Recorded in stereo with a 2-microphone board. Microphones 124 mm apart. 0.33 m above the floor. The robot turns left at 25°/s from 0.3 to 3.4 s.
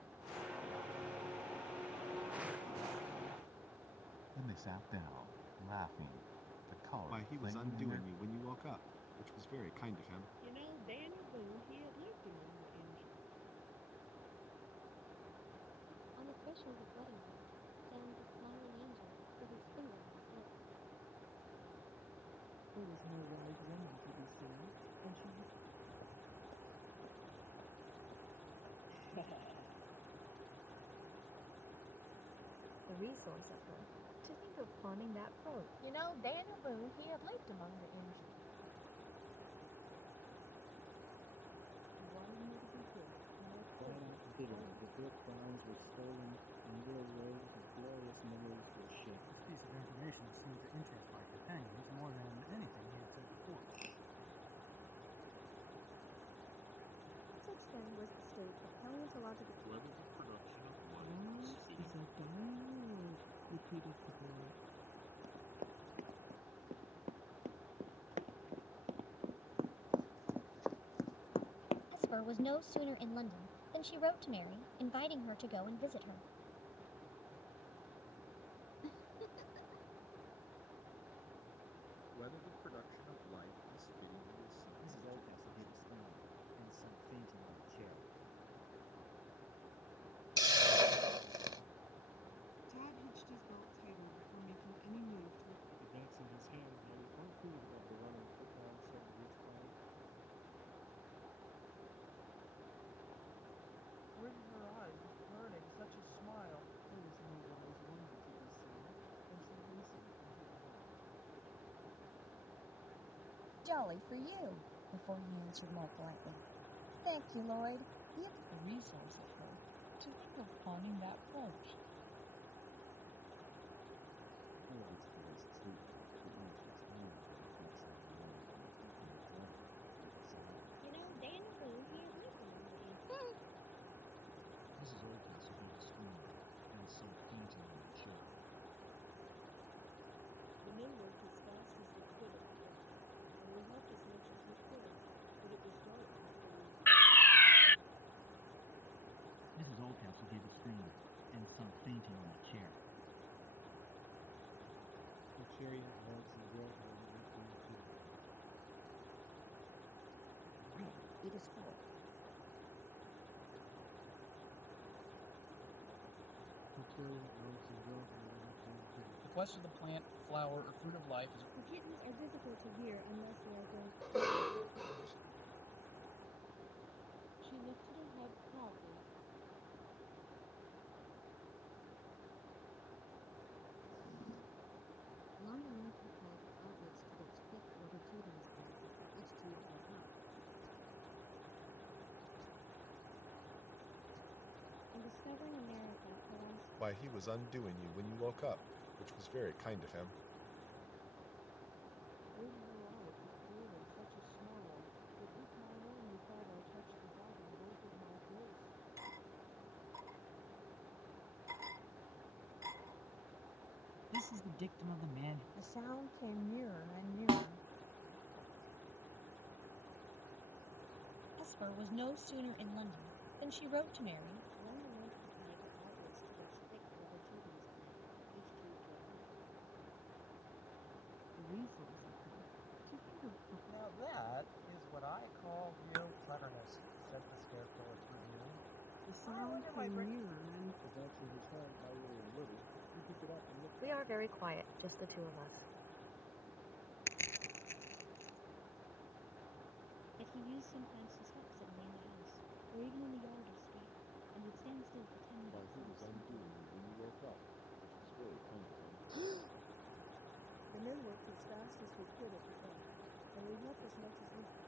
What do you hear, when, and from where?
4.3 s a man speaking: 30° right (ahead or behind)
7.1 s a man speaking: centre (ahead or behind)
10.4 s a woman speaking: 80° right
16.2 s a woman speaking: 45° right (ahead or behind)
22.8 s a woman speaking: 85° right
25.5 s footsteps: 85° left; by 28.8 s 90° left
28.9 s laughter: 75° left (ahead or behind)
32.9 s a woman speaking: 20° right (ahead or behind)
35.8 s a woman speaking: 25° left (ahead or behind)
42.0 s a woman speaking: 45° right (ahead or behind)
43.8 s a man speaking: 85° right
49.3 s a man speaking: 20° right (ahead or behind)
53.7 s a crack: 90° left
57.4 s a woman speaking: 20° left (ahead or behind)
59.6 s a man speaking: 55° right (ahead or behind)
61.0 s a woman speaking: 60° right (ahead or behind)
65.2 s running footsteps: 80° right; by 72.9 s 75° left (ahead or behind)
71.9 s a woman speaking: 45° left (ahead or behind)
78.8 s a giggle: 80° left
82.1 s a man speaking: 30° left (ahead or behind)
84.8 s a man speaking: 75° right (ahead or behind)
90.4 s a hiss: 30° right (ahead or behind)
92.7 s a woman speaking: 70° left (ahead or behind)
95.8 s a man speaking: 70° right (ahead or behind)
97.2 s a man speaking: 60° right (ahead or behind)
104.2 s a woman speaking: 15° left (ahead or behind)
106.9 s a woman speaking: 35° left (ahead or behind)
113.7 s a woman speaking: 30° right (ahead or behind)
118.5 s a woman speaking: 50° right (ahead or behind)
124.7 s a man speaking: 75° right (ahead or behind)
130.8 s a woman speaking: 75° left (ahead or behind)
133.1 s a squeak: 10° left (ahead or behind)
134.8 s a man speaking: 40° right (ahead or behind)
140.6 s a woman speaking: 60° right (ahead or behind)
146.9 s a fire alarm: 15° left (ahead or behind)
149.6 s a man speaking: 10° left (ahead or behind)
155.4 s a man speaking: 75° left (ahead or behind)
160.5 s a woman speaking: 5° right (ahead or behind)
166.8 s a man speaking: 40° right (ahead or behind)
169.2 s a man speaking: 50° left (ahead or behind)
171.6 s a woman speaking: 65° right (ahead or behind)
174.0 s a cough: 5° right (ahead or behind)
177.4 s a woman speaking: 45° right (ahead or behind)
183.9 s a drawer: 85° left
185.4 s a woman speaking: 35° left (ahead or behind)
190.6 s a whoosh: 35° right (ahead or behind)
194.9 s a woman speaking: 65° left (ahead or behind)
196.8 s a man speaking: centre (ahead or behind)
202.3 s a woman speaking: 40° right (ahead or behind)
209.0 s cutlery clinking: 20° right (ahead or behind)
214.1 s a man speaking: 60° right (ahead or behind)
215.6 s a woman speaking: 25° left (ahead or behind)
217.3 s a snare drum: 45° right (ahead or behind)
221.4 s a woman speaking: 55° right (ahead or behind)
224.6 s a woman speaking: 60° right (ahead or behind)
231.4 s a woman speaking: 15° right (ahead or behind)
233.7 s a man speaking: 30° left (ahead or behind)
239.1 s a woman speaking: 20° right (ahead or behind)
240.8 s a man speaking: 35° left (ahead or behind)
243.8 s a woman speaking: 20° right (ahead or behind)
247.1 s crushing: 20° left (ahead or behind)
250.2 s a woman speaking: 60° right (ahead or behind)
255.5 s a man speaking: 45° left (ahead or behind)
259.1 s a gasp: 40° right (ahead or behind)
260.7 s a woman speaking: 20° right (ahead or behind)